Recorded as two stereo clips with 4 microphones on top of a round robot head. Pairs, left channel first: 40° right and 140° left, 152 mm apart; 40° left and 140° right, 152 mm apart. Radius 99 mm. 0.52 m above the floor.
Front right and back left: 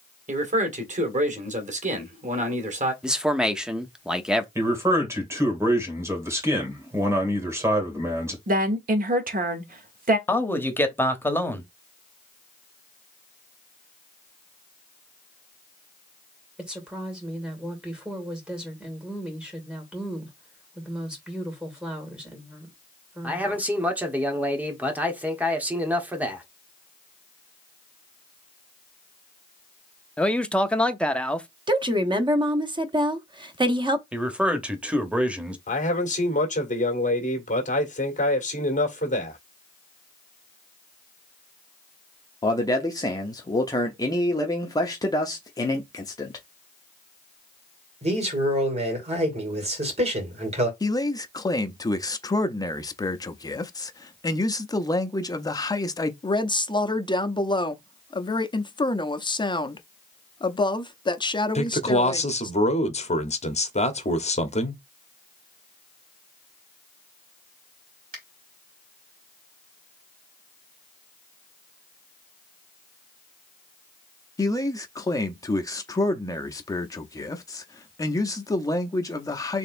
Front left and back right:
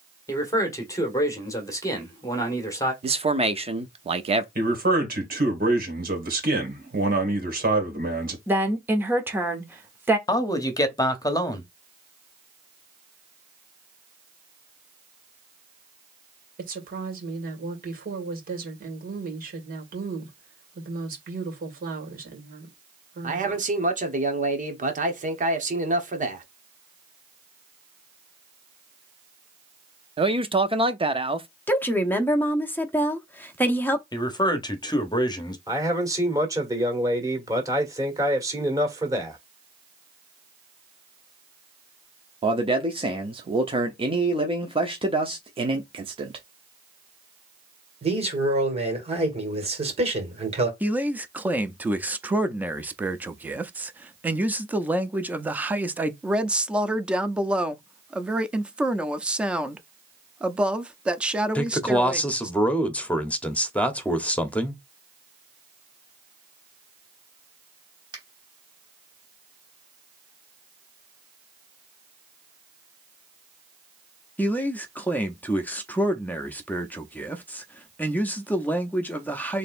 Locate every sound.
0.3 s a man speaking: 110° left, 1.7 m
3.0 s a man speaking: 140° right, 0.8 m
4.5 s a man speaking: 150° right, 2.5 m
8.5 s a woman speaking: 145° left, 1.3 m
10.3 s a man speaking: 15° left, 1.2 m
16.6 s a woman speaking: 135° right, 2.5 m
23.2 s a man speaking: 145° right, 1.4 m
30.2 s a man speaking: 120° right, 0.7 m
31.7 s a woman speaking: 110° left, 0.9 m
34.1 s a man speaking: 65° left, 1.2 m
35.7 s a man speaking: 70° right, 1.8 m
42.4 s a man speaking: 100° right, 0.9 m
48.0 s a man speaking: straight behind, 2.5 m
50.8 s a man speaking: 70° right, 0.7 m
56.2 s a woman speaking: 60° right, 0.7 m
61.5 s a man speaking: 35° right, 1.1 m
68.1 s a finger snap: 155° left, 3 m
74.4 s a man speaking: 20° right, 0.7 m